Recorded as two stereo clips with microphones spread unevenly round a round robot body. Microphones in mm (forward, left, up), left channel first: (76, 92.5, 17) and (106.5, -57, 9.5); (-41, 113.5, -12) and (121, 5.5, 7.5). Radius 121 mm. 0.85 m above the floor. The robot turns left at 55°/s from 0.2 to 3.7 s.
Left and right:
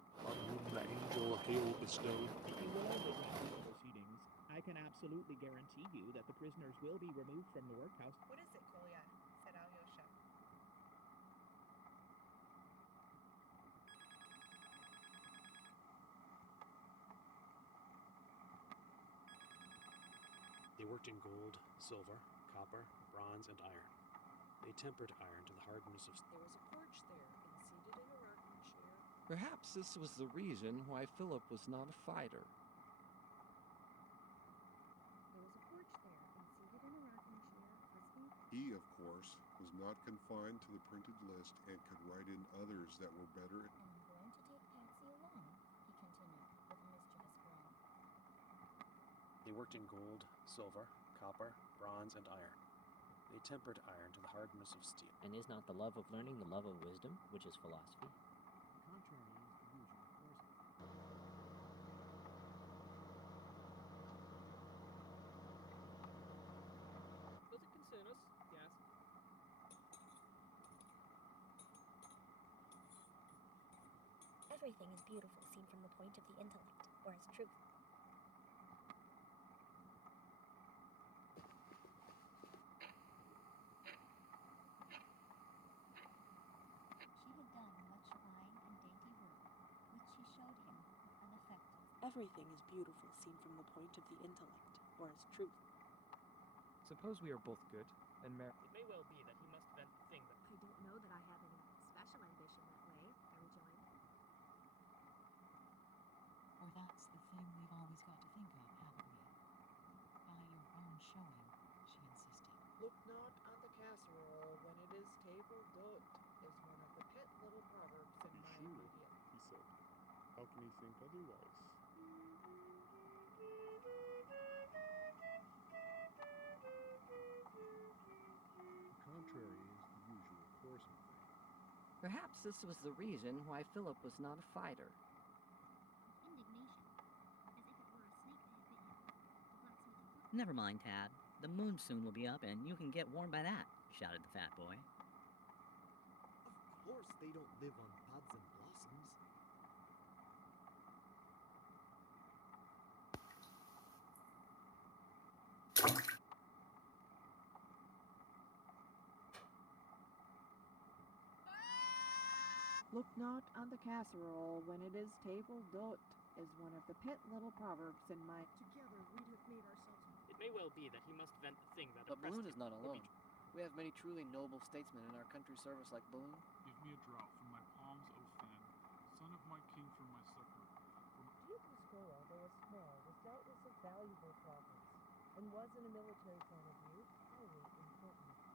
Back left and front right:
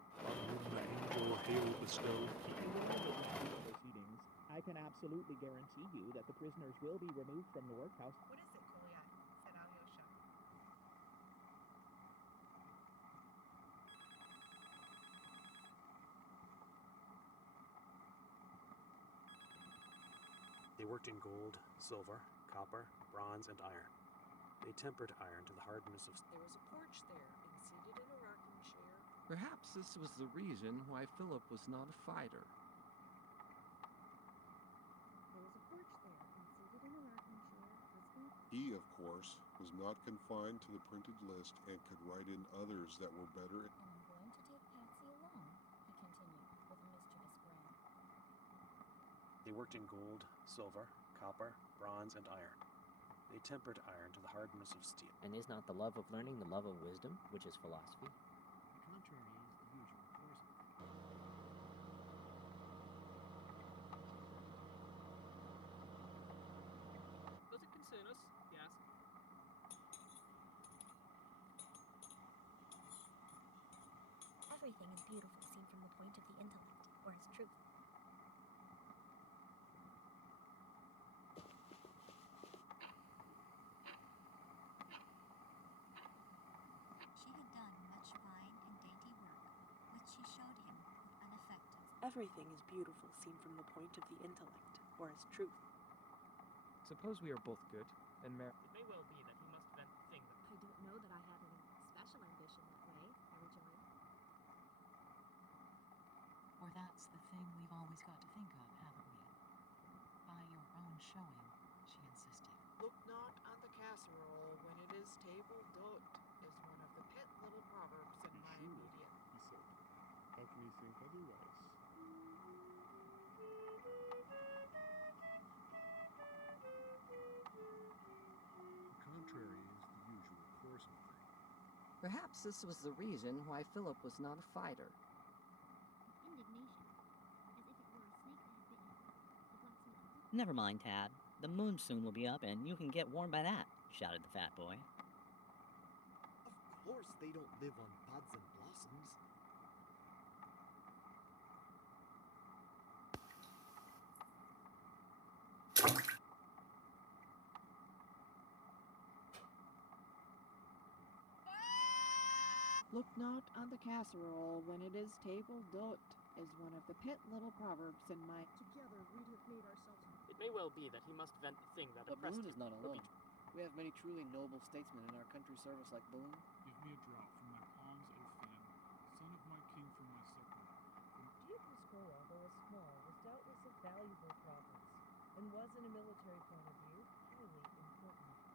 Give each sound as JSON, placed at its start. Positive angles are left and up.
{"t": 0.2, "sound": "a man speaking", "azimuth_deg": 35}
{"t": 2.5, "sound": "a woman speaking", "azimuth_deg": -45}
{"t": 8.3, "sound": "a woman speaking", "azimuth_deg": -65}
{"t": 13.9, "sound": "a phone ringing", "azimuth_deg": -50}
{"t": 20.8, "sound": "a man speaking", "azimuth_deg": 70}
{"t": 26.3, "sound": "a woman speaking", "azimuth_deg": 125}
{"t": 29.3, "sound": "a woman speaking", "azimuth_deg": -50}
{"t": 35.3, "sound": "a woman speaking", "azimuth_deg": -85}
{"t": 38.5, "sound": "a man speaking", "azimuth_deg": 100}
{"t": 43.8, "sound": "a woman speaking", "azimuth_deg": -145}
{"t": 49.5, "sound": "a man speaking", "azimuth_deg": 40}
{"t": 55.2, "sound": "a man speaking", "azimuth_deg": 110}
{"t": 58.7, "sound": "a man speaking", "azimuth_deg": -155}
{"t": 60.8, "sound": "a microwave", "azimuth_deg": 35}
{"t": 67.5, "sound": "a man speaking", "azimuth_deg": 150}
{"t": 69.7, "sound": "cutlery clinking", "azimuth_deg": 145}
{"t": 74.5, "sound": "a woman speaking", "azimuth_deg": -50}
{"t": 81.4, "sound": "running footsteps", "azimuth_deg": 90}
{"t": 82.8, "sound": "ticking", "azimuth_deg": -65}
{"t": 87.2, "sound": "a woman speaking", "azimuth_deg": 165}
{"t": 92.0, "sound": "a woman speaking", "azimuth_deg": 50}
{"t": 96.8, "sound": "a man speaking", "azimuth_deg": -145}
{"t": 98.6, "sound": "a man speaking", "azimuth_deg": -70}
{"t": 100.4, "sound": "a woman speaking", "azimuth_deg": 30}
{"t": 106.6, "sound": "a woman speaking", "azimuth_deg": 55}
{"t": 112.8, "sound": "a woman speaking", "azimuth_deg": 150}
{"t": 118.3, "sound": "a man speaking", "azimuth_deg": -5}
{"t": 122.0, "sound": "a flute", "azimuth_deg": -75}
{"t": 128.9, "sound": "a man speaking", "azimuth_deg": -170}
{"t": 132.0, "sound": "a woman speaking", "azimuth_deg": -150}
{"t": 136.1, "sound": "a woman speaking", "azimuth_deg": -105}
{"t": 140.3, "sound": "a man speaking", "azimuth_deg": 100}
{"t": 146.4, "sound": "a man speaking", "azimuth_deg": 120}
{"t": 153.1, "sound": "a splash", "azimuth_deg": 35}
{"t": 159.3, "sound": "a whoosh", "azimuth_deg": 15}
{"t": 161.5, "sound": "a shout", "azimuth_deg": 100}
{"t": 162.9, "sound": "a woman speaking", "azimuth_deg": -155}
{"t": 168.6, "sound": "a woman speaking", "azimuth_deg": -135}
{"t": 170.3, "sound": "a man speaking", "azimuth_deg": 80}
{"t": 172.1, "sound": "a man speaking", "azimuth_deg": 15}
{"t": 176.6, "sound": "a man speaking", "azimuth_deg": 5}
{"t": 181.4, "sound": "a woman speaking", "azimuth_deg": -155}